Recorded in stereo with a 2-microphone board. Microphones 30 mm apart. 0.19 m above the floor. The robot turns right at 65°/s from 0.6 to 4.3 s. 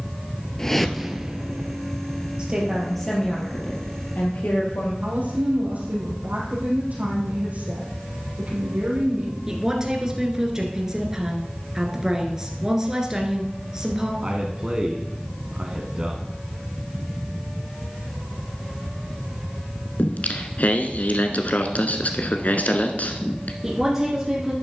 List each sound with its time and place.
0.6 s a whoosh: 160° left, 0.8 m; by 1.8 s 120° right, 0.8 m
2.4 s a woman speaking: 35° right, 4.5 m; by 4.9 s 90° left, 4.5 m
5.0 s a woman speaking: 55° right (ahead or behind), 4 m
9.5 s a woman speaking: 20° right (ahead or behind), 2.5 m
14.2 s a man speaking: 30° right (ahead or behind), 1.3 m
20.0 s singing: 60° left (ahead or behind), 1.1 m
23.6 s a woman speaking: 10° right (ahead or behind), 2 m